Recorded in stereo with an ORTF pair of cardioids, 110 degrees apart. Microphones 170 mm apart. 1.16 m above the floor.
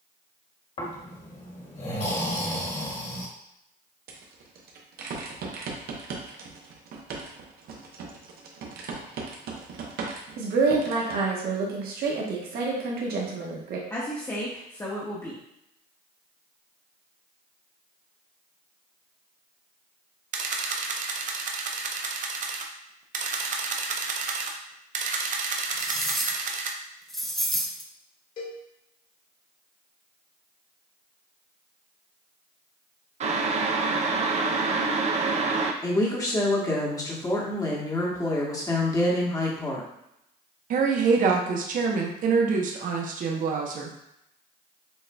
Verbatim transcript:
His brilliant black eyes were looking straight at the excited country gentleman with great... As you say, so it will be. A week or so ago, Mister Thornton Lynn, your employer, was found dead in Hyde Park. Harry Haydock, as chairman, introduced Honest Jim Blouser.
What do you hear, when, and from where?
0.8 s snoring: 40° left, 1.7 m
4.1 s a rattle: 65° right, 0.9 m
10.4 s a woman speaking: 65° right, 1.3 m
13.9 s a woman speaking: 20° left, 1.0 m
20.3 s a camera shutter: 50° right, 0.6 m
25.7 s cutlery clinking: straight ahead, 0.6 m
28.4 s a cowbell: 60° left, 1.5 m
33.2 s boiling: 40° right, 0.6 m
35.8 s a woman speaking: 20° left, 1.2 m
40.7 s a woman speaking: 55° right, 0.8 m